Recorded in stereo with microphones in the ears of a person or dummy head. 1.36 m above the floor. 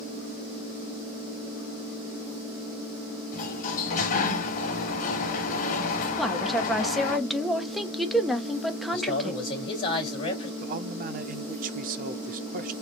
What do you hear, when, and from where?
3.3 s a sliding door: 45° left (ahead or behind), 3 m
6.2 s a woman speaking: centre (ahead or behind), 0.9 m
8.9 s a man speaking: 30° left (ahead or behind), 3 m
10.6 s a man speaking: 45° right (ahead or behind), 0.6 m